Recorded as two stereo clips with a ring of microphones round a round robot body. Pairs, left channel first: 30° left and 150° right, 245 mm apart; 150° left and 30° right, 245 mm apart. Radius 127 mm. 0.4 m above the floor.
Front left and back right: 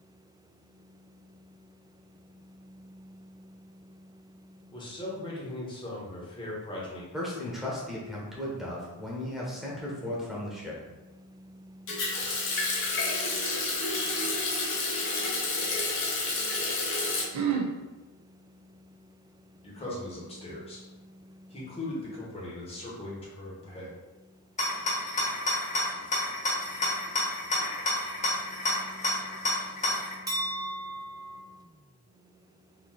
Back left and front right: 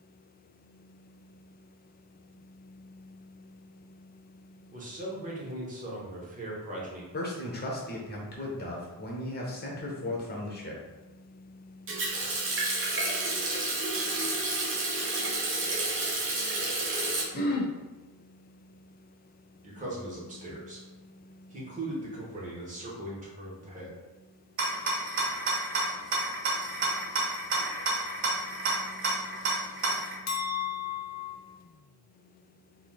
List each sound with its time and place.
4.7 s a man speaking: 20° right, 1.0 m
7.1 s a man speaking: 120° left, 1.1 m
11.9 s a running tap: straight ahead, 1.1 m
17.3 s throat clearing: 155° right, 0.5 m
19.6 s a man speaking: 10° right, 1.3 m
24.6 s a rattle: 25° right, 0.9 m
30.3 s a clink: 135° left, 1.1 m